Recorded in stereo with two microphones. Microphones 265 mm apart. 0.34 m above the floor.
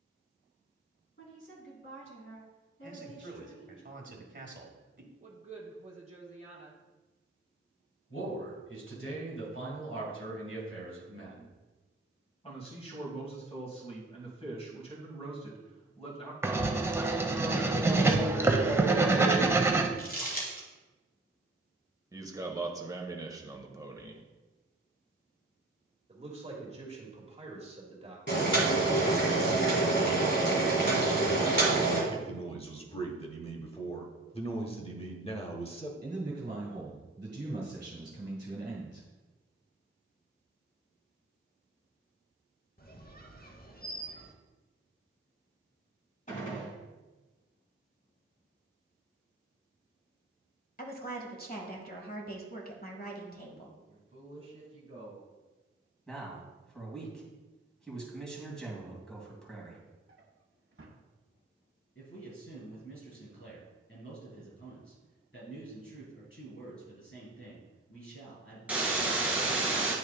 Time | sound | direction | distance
1.2 | a woman speaking | 50° left (ahead or behind) | 3 m
2.8 | a man speaking | 45° right (ahead or behind) | 1.4 m
5.2 | a woman speaking | 30° right (ahead or behind) | 1.2 m
8.1 | a man speaking | 60° left (ahead or behind) | 3 m
12.4 | a man speaking | 25° left (ahead or behind) | 2 m
16.4 | writing | 10° right (ahead or behind) | 0.6 m
20.0 | crumpling | 35° left (ahead or behind) | 2 m
22.1 | a man speaking | 15° right (ahead or behind) | 1.0 m
26.1 | a man speaking | 25° right (ahead or behind) | 1.5 m
28.3 | boiling | 50° left (ahead or behind) | 1.9 m
32.1 | a man speaking | 25° left (ahead or behind) | 1.0 m
36.0 | a man speaking | 40° right (ahead or behind) | 1.9 m
42.8 | a squeak | 40° left (ahead or behind) | 0.7 m
46.3 | a gunshot | 30° left (ahead or behind) | 2.5 m
50.8 | a woman speaking | 35° left (ahead or behind) | 1.3 m
53.9 | a man speaking | 65° left (ahead or behind) | 3 m
56.1 | a man speaking | centre (ahead or behind) | 2 m
60.1 | a drawer | 55° right (ahead or behind) | 1.0 m
62.0 | a man speaking | 55° left (ahead or behind) | 3 m
68.7 | a hiss | 5° right (ahead or behind) | 1.7 m